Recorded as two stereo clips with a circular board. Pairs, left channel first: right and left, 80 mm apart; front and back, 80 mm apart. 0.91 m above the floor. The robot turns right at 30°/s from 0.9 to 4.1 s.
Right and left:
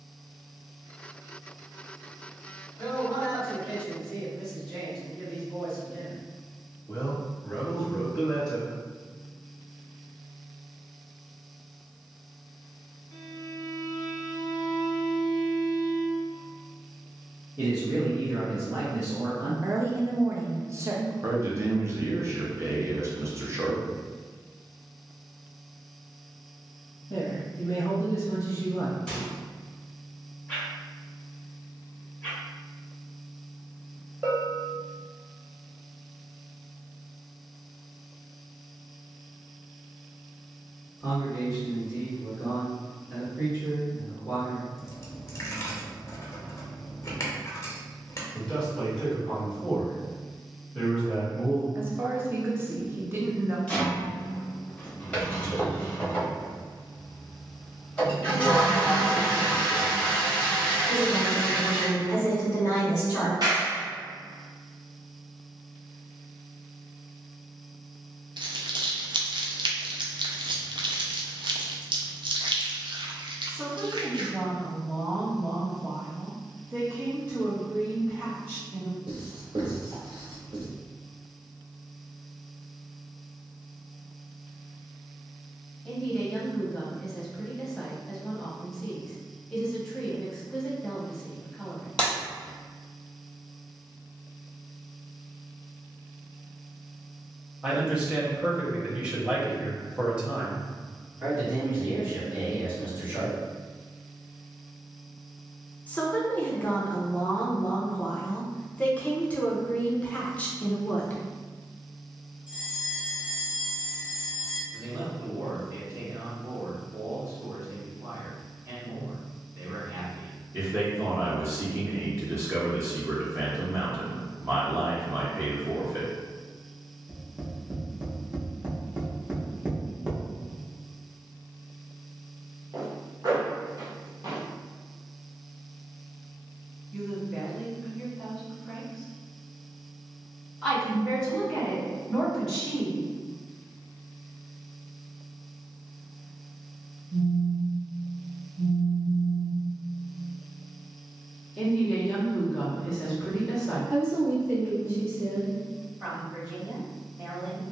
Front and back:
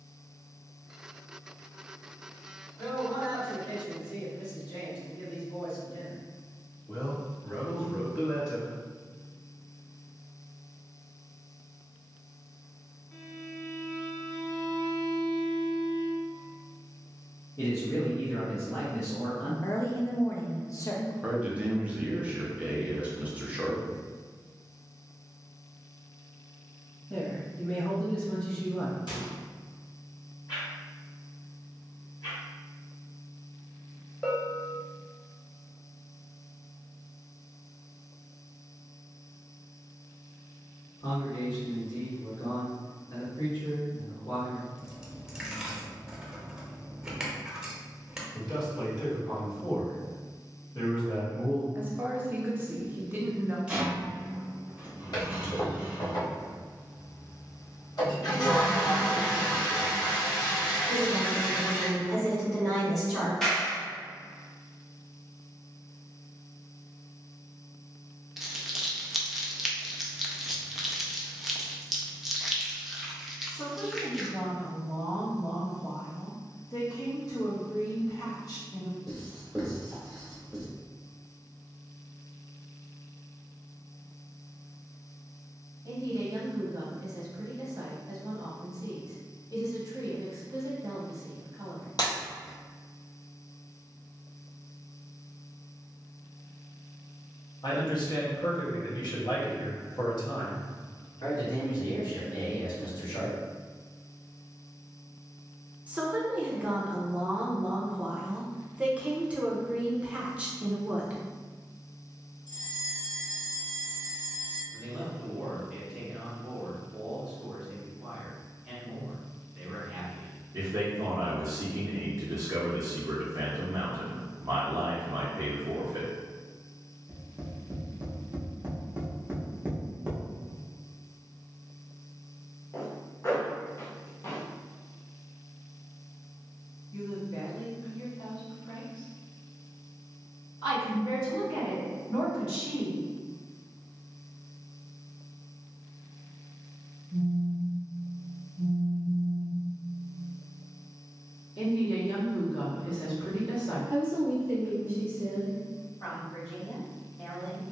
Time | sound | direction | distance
2.8 | a man speaking | 45° right | 1.6 m
6.9 | a man speaking | 10° right | 1.9 m
13.1 | a violin | 60° right | 1.4 m
17.6 | a man speaking | 35° left | 0.8 m
19.6 | a woman speaking | 40° left | 0.5 m
21.2 | a man speaking | 115° left | 0.6 m
27.1 | a man speaking | 70° right | 1.1 m
29.1 | a microwave | 10° right | 1.6 m
30.5 | a whoosh | 20° right | 1.4 m
34.2 | a bell | 80° left | 0.8 m
41.0 | a man speaking | 5° right | 1.6 m
44.8 | a dropped coin | 105° right | 0.6 m
48.3 | a man speaking | 5° right | 1.7 m
51.8 | a woman speaking | 130° left | 0.6 m
53.7 | a rattle | 135° right | 0.8 m
55.1 | a toilet flushing | 15° right | 1.3 m
60.9 | a woman speaking | 45° right | 1.3 m
63.4 | a clap | 85° left | 1.1 m
68.4 | crumpling | 95° left | 0.5 m
73.5 | a woman speaking | 30° left | 0.7 m
79.1 | writing | 90° left | 1.2 m
85.8 | a woman speaking | 170° right | 0.8 m
92.0 | breaking glass | 15° right | 1.6 m
97.6 | a man speaking | 15° left | 0.9 m
101.2 | a man speaking | 25° left | 1.5 m
105.9 | a woman speaking | 135° right | 0.6 m
112.5 | a bell | 15° left | 2.0 m
114.7 | a man speaking | 105° left | 1.1 m
120.5 | a man speaking | 140° left | 0.7 m
127.1 | tapping | 140° left | 0.8 m
132.7 | a zipper | 50° left | 0.9 m
136.9 | a woman speaking | straight ahead | 0.9 m
140.6 | a woman speaking | 10° right | 1.7 m
147.1 | a phone buzzing | 85° left | 0.7 m
151.6 | a woman speaking | 5° right | 1.4 m
153.9 | a woman speaking | 130° left | 1.0 m
156.0 | a woman speaking | 25° left | 1.7 m